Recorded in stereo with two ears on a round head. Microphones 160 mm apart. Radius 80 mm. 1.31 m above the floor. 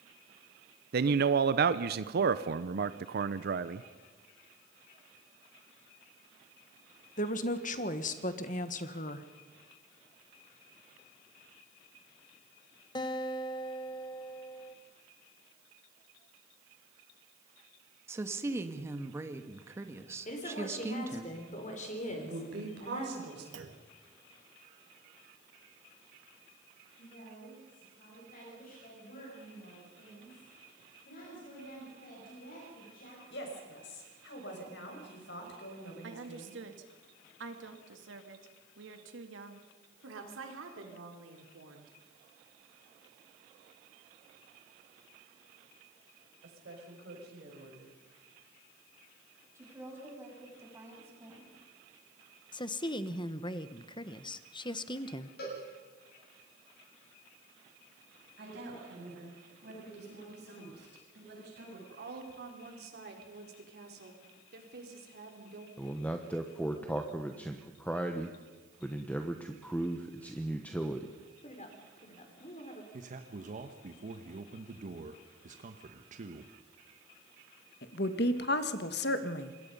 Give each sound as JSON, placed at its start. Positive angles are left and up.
{"t": 0.9, "sound": "a man speaking", "side_deg": -55, "distance_m": 0.8}
{"t": 7.2, "sound": "a woman speaking", "side_deg": 45, "distance_m": 1.4}
{"t": 12.9, "sound": "a guitar", "side_deg": 25, "distance_m": 1.1}
{"t": 18.1, "sound": "a woman speaking", "side_deg": -15, "distance_m": 1.5}
{"t": 20.2, "sound": "a woman speaking", "side_deg": 40, "distance_m": 3.5}
{"t": 22.1, "sound": "a woman speaking", "side_deg": -60, "distance_m": 6.0}
{"t": 23.5, "sound": "a clunk", "side_deg": -70, "distance_m": 2.0}
{"t": 27.0, "sound": "a woman speaking", "side_deg": 50, "distance_m": 8.0}
{"t": 33.3, "sound": "a woman speaking", "side_deg": 65, "distance_m": 6.0}
{"t": 36.0, "sound": "a woman speaking", "side_deg": -70, "distance_m": 2.5}
{"t": 40.0, "sound": "a woman speaking", "side_deg": -80, "distance_m": 3.5}
{"t": 46.4, "sound": "a woman speaking", "side_deg": -65, "distance_m": 6.5}
{"t": 49.5, "sound": "a woman speaking", "side_deg": -15, "distance_m": 7.5}
{"t": 52.5, "sound": "a woman speaking", "side_deg": 25, "distance_m": 1.1}
{"t": 55.4, "sound": "a cowbell", "side_deg": 60, "distance_m": 8.0}
{"t": 58.4, "sound": "a woman speaking", "side_deg": -60, "distance_m": 9.5}
{"t": 61.9, "sound": "a woman speaking", "side_deg": -60, "distance_m": 4.5}
{"t": 65.8, "sound": "a man speaking", "side_deg": 10, "distance_m": 1.2}
{"t": 71.4, "sound": "a woman speaking", "side_deg": 40, "distance_m": 4.5}
{"t": 72.9, "sound": "a man speaking", "side_deg": -45, "distance_m": 1.1}
{"t": 77.8, "sound": "a woman speaking", "side_deg": 60, "distance_m": 1.4}